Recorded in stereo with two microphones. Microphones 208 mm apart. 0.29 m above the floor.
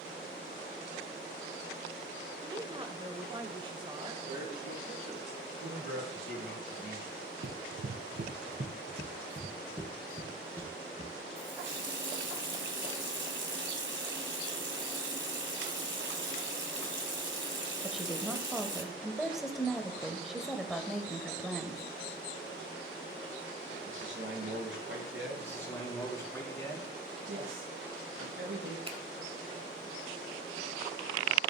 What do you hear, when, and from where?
2.4 s a woman speaking: 20° right (ahead or behind), 1.2 m
4.2 s a man speaking: 75° right (ahead or behind), 6.5 m
5.6 s a man speaking: 60° right (ahead or behind), 6 m
7.4 s running footsteps: 65° right (ahead or behind), 0.8 m; by 11.1 s 10° right (ahead or behind), 3.5 m
11.4 s a running tap: 60° right (ahead or behind), 1.4 m
17.8 s a woman speaking: centre (ahead or behind), 1.4 m
23.9 s a man speaking: 70° right (ahead or behind), 4.5 m
25.4 s a man speaking: 15° left (ahead or behind), 4 m
27.3 s a man speaking: 70° right (ahead or behind), 5 m
28.9 s a finger snap: 25° right (ahead or behind), 1.4 m